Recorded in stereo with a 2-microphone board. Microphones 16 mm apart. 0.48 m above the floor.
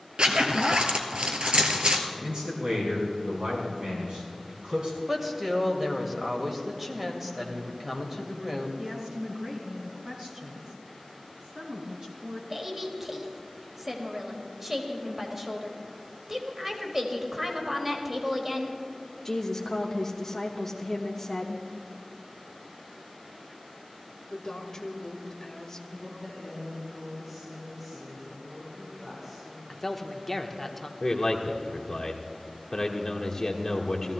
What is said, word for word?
Instant later, the light had vanished, and Cliff's But still, there is always the chance that he would come into the room. He asked him a great many questions, some of which bored him. Baby Keith, said Marilla, shaking him by the shoulder. Didn't I forbid you to climb up on that table again? Jesus called his disciples to him and said, The doctor looked as I fell from a garret that time. Very likely, he replied, but I do not as yet know what you would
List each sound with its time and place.
0.2 s a zipper: 80° right, 1.4 m
2.1 s a man speaking: 65° right (ahead or behind), 5 m
5.1 s a woman speaking: 15° right (ahead or behind), 1.9 m
8.8 s a woman speaking: 70° right (ahead or behind), 4.5 m
12.5 s a woman speaking: 20° right (ahead or behind), 1.9 m
19.2 s a woman speaking: 25° left (ahead or behind), 1.1 m
24.3 s a woman speaking: 30° left (ahead or behind), 1.4 m
25.9 s a woman speaking: 30° right (ahead or behind), 4.5 m
29.7 s a man speaking: 15° left (ahead or behind), 1.0 m
31.0 s a man speaking: 30° left (ahead or behind), 1.5 m